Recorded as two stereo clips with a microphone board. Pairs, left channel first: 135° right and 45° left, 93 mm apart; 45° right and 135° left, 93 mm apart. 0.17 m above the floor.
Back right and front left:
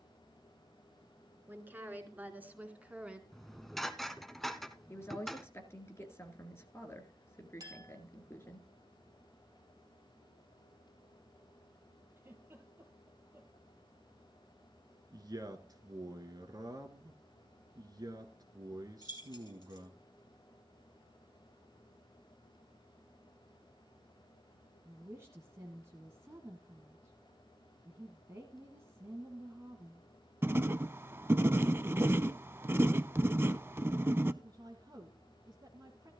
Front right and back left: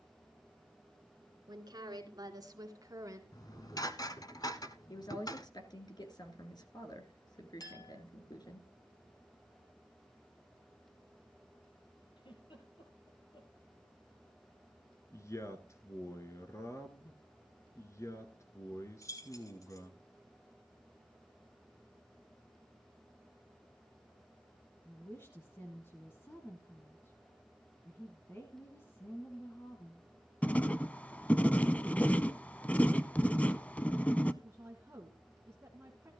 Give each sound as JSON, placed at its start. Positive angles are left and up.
{"t": 1.5, "sound": "a woman speaking", "azimuth_deg": 110, "distance_m": 2.5}
{"t": 3.3, "sound": "dishes clattering", "azimuth_deg": -50, "distance_m": 1.0}
{"t": 4.9, "sound": "a woman speaking", "azimuth_deg": -75, "distance_m": 2.5}
{"t": 7.6, "sound": "a clink", "azimuth_deg": 0, "distance_m": 3.5}
{"t": 12.2, "sound": "a giggle", "azimuth_deg": -20, "distance_m": 2.5}
{"t": 15.1, "sound": "a man speaking", "azimuth_deg": 5, "distance_m": 1.9}
{"t": 19.0, "sound": "keys jangling", "azimuth_deg": -95, "distance_m": 3.5}
{"t": 24.9, "sound": "a woman speaking", "azimuth_deg": 0, "distance_m": 1.5}
{"t": 30.4, "sound": "writing", "azimuth_deg": 10, "distance_m": 0.5}
{"t": 34.4, "sound": "a woman speaking", "azimuth_deg": 75, "distance_m": 1.7}